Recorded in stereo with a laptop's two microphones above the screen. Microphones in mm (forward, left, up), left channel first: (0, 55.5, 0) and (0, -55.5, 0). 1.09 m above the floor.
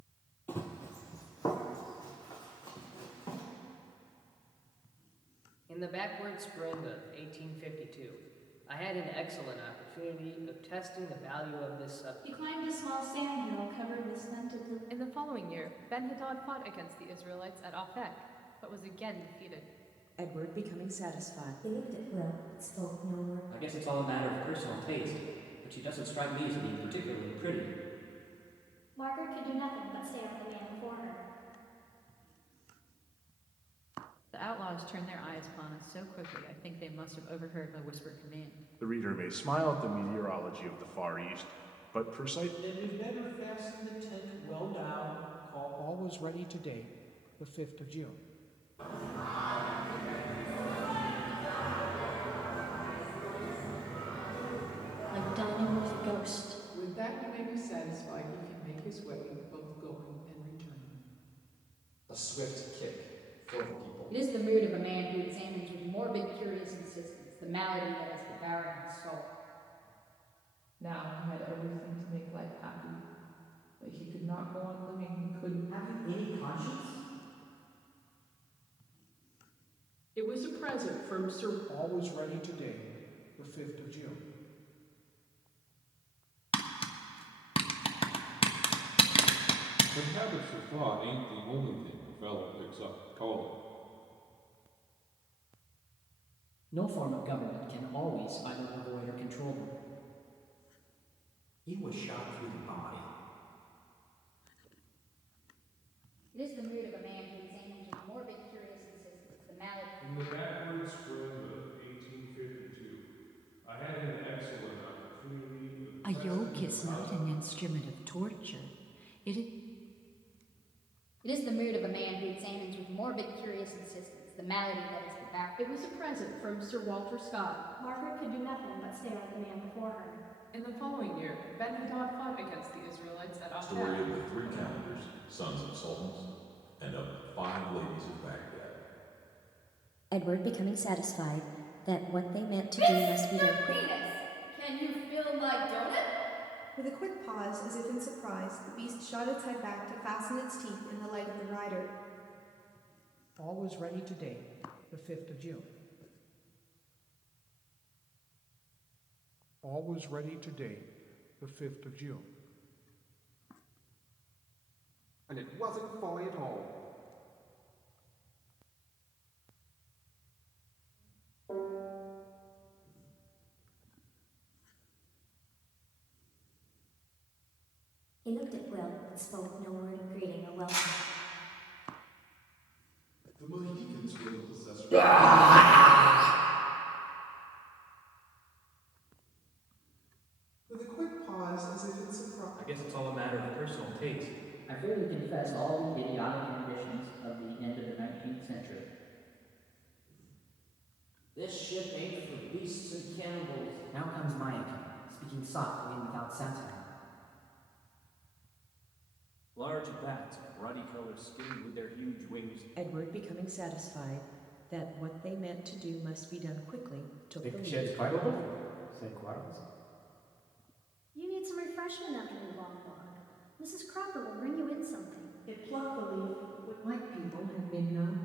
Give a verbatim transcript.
In the backward spring of eighteen fifty-two, I had an excellent opportunity of testing the value of this subject. He climbed a small sandhill covered with stunted lilies. In the following year, Ben-Hadad fought against the Israelites at Aphek, but was again defeated. Edward, becoming satisfied. They looked at Will, but spoke no word. I guess it's all a matter of personal taste, but she doesn't strike me as being particularly pretty. Margaret could do nothing but stare at the man before her. The outlaws turned their eyes upon us so quickly, I think they must have overheard my whispered command. The reader may smile at the meteorology of the Far East, but precise... Then we better fasten the tent well down. All was ready today, the fifth of June. Like dining with a ghost. With that you may be satisfied if you make his way, both going and returning. A swift kick for the people. It is the mood of a man who examines with morbid, curious insistence the malady that is devouring his soul. Now he had everything to make life happy, but he could not go on living. He couldn't have any conscience. It was a present from Sir. All was ready today, the fifth of June. But habits of thought ain't the only thing a fellow picks up calling. No form of government can always either avoid or control them. He was shot through the body. It is the mood of a man who examines with morbid, curious insistence the malady. In the backward spring of eighteen fifty-two, I had an excellent opportunity. A yoke is not an instrument of torture. It is. It is the mood of a man who examines with morbid, curious insistence the malady that is devouring. It was a present from Sir Walter Scott. Margaret could do nothing but stare at the man before her. In the following year, Ben-Hadad fought against the Israelites at Aphek. Story of the three calendars, sons of sultans, and of five ladies of Baghdad. Edward, becoming satisfied that what they meant to do must be done quickly. Can you feel my donut? With a quick pause, as if in surprise, the beast shot its head back to fasten its teeth in the leg of the rider. All was ready today, the fifth of June. All was ready today, the fifth of June. And it wasn't folly at all. He looked at Will, but spoke no word of greeting or welcome. The Mohicans were the possessors. With a quick pause, as if in surprise. I guess it's all a matter of personal taste. I fairly confess all the idiotic ambitions of the end of the nineteenth century. This ship ain't for beasts and cannibals. Now comes Mayaka, speaking softly and without satire. Large bats of ruddy-colored skin with their huge wings. Edward, becoming satisfied that what they meant to do must be done quickly, took the lead. said Quarles. You need some refreshment after your long walk. Missus Cropper will bring you in something. It plucked the leaf. Would white people have been known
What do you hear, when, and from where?
0.5 s running footsteps: 20° left (ahead or behind), 1.4 m; by 3.4 s 45° left (ahead or behind), 3.5 m
5.7 s a man speaking: 5° left (ahead or behind), 1.6 m
12.2 s a woman speaking: 50° right (ahead or behind), 2 m
14.9 s a woman speaking: 15° right (ahead or behind), 0.9 m
20.2 s a woman speaking: 25° right (ahead or behind), 0.9 m
21.6 s a woman speaking: 30° left (ahead or behind), 3.5 m
23.5 s a man speaking: 60° left (ahead or behind), 3 m
29.0 s a woman speaking: 50° left (ahead or behind), 3.5 m
34.3 s a woman speaking: 15° left (ahead or behind), 1.0 m
38.8 s a man speaking: 10° left (ahead or behind), 1.1 m
42.6 s a man speaking: 75° left (ahead or behind), 2.5 m
45.8 s a man speaking: 65° left (ahead or behind), 0.6 m
48.8 s singing: 60° left (ahead or behind), 4.5 m
55.1 s a woman speaking: 10° right (ahead or behind), 2 m
56.7 s a woman speaking: 50° left (ahead or behind), 2.5 m
62.1 s a man speaking: 75° left (ahead or behind), 4 m
64.1 s a woman speaking: 60° right (ahead or behind), 1.1 m
70.8 s a woman speaking: 15° right (ahead or behind), 2 m
75.7 s a man speaking: 65° left (ahead or behind), 3.5 m
80.2 s a woman speaking: 15° left (ahead or behind), 1.3 m
81.7 s a man speaking: 65° left (ahead or behind), 1.6 m
86.5 s tapping: 60° left (ahead or behind), 0.5 m
90.0 s a man speaking: 50° right (ahead or behind), 0.7 m
96.7 s a man speaking: 80° left, 1.1 m
101.7 s a man speaking: 55° left (ahead or behind), 4 m
106.3 s a woman speaking: 20° right (ahead or behind), 2.0 m
110.0 s a man speaking: 45° left (ahead or behind), 4 m
116.0 s a woman speaking: 15° left (ahead or behind), 0.6 m
121.2 s a woman speaking: 45° left (ahead or behind), 0.9 m
125.6 s a woman speaking: 15° right (ahead or behind), 1.4 m
127.8 s a woman speaking: 30° left (ahead or behind), 3 m
130.5 s a woman speaking: 35° left (ahead or behind), 1.8 m
133.6 s a man speaking: 45° left (ahead or behind), 4 m
140.1 s a woman speaking: 40° left (ahead or behind), 0.7 m
142.8 s a shout: 85° left, 3 m
146.8 s a woman speaking: centre (ahead or behind), 0.7 m
153.4 s a man speaking: 5° left (ahead or behind), 0.6 m
159.6 s a man speaking: 15° right (ahead or behind), 0.7 m
165.3 s a man speaking: 30° right (ahead or behind), 0.7 m
171.5 s a piano: 30° left (ahead or behind), 1.5 m
178.2 s a woman speaking: 40° left (ahead or behind), 3 m
180.7 s crumpling: 75° left (ahead or behind), 3 m
183.4 s a man speaking: 60° left (ahead or behind), 4 m
184.9 s a scream: 55° left (ahead or behind), 2 m
190.7 s a woman speaking: 55° left (ahead or behind), 4.5 m
192.6 s a man speaking: 15° right (ahead or behind), 4 m
194.7 s a man speaking: 30° left (ahead or behind), 3 m
201.4 s a man speaking: 50° left (ahead or behind), 3 m
203.9 s a man speaking: 30° left (ahead or behind), 1.3 m
209.6 s a man speaking: 40° left (ahead or behind), 1.5 m
212.8 s a woman speaking: 10° right (ahead or behind), 0.7 m
217.4 s a man speaking: 20° left (ahead or behind), 1.9 m
221.2 s a woman speaking: 20° right (ahead or behind), 2.5 m
225.5 s a woman speaking: 75° left (ahead or behind), 2 m
226.8 s a woman speaking: centre (ahead or behind), 2.5 m